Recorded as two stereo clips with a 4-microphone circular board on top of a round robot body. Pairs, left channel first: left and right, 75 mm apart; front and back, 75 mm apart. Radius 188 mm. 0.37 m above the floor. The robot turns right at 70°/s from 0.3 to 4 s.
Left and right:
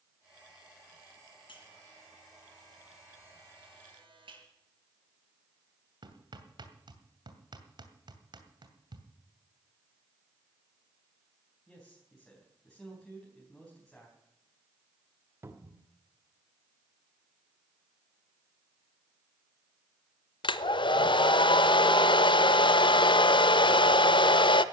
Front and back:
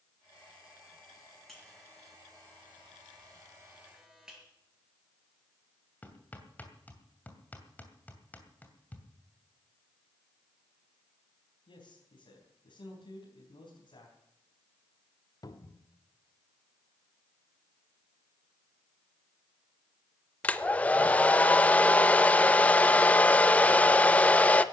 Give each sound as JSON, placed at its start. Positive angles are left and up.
{"t": 1.5, "sound": "a buzzer", "azimuth_deg": 90, "distance_m": 6.5}
{"t": 6.0, "sound": "hammering", "azimuth_deg": -70, "distance_m": 2.5}
{"t": 11.7, "sound": "a man speaking", "azimuth_deg": 5, "distance_m": 4.5}
{"t": 15.4, "sound": "a cupboard door", "azimuth_deg": -35, "distance_m": 1.8}
{"t": 20.4, "sound": "a hair dryer", "azimuth_deg": 75, "distance_m": 0.6}